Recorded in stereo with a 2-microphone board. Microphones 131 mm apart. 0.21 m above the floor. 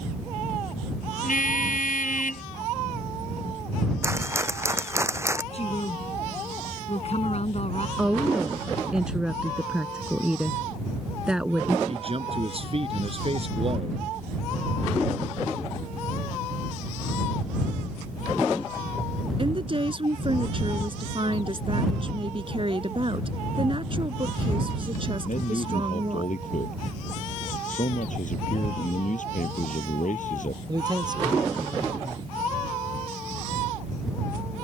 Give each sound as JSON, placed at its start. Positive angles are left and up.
{"t": 1.2, "sound": "a car horn", "side_deg": 85}
{"t": 4.0, "sound": "a rattle", "side_deg": -20}
{"t": 5.5, "sound": "a woman speaking", "side_deg": 55}
{"t": 8.0, "sound": "a woman speaking", "side_deg": -5}
{"t": 11.9, "sound": "a man speaking", "side_deg": -45}
{"t": 19.4, "sound": "a woman speaking", "side_deg": -40}
{"t": 25.2, "sound": "a man speaking", "side_deg": 70}
{"t": 30.7, "sound": "a man speaking", "side_deg": -30}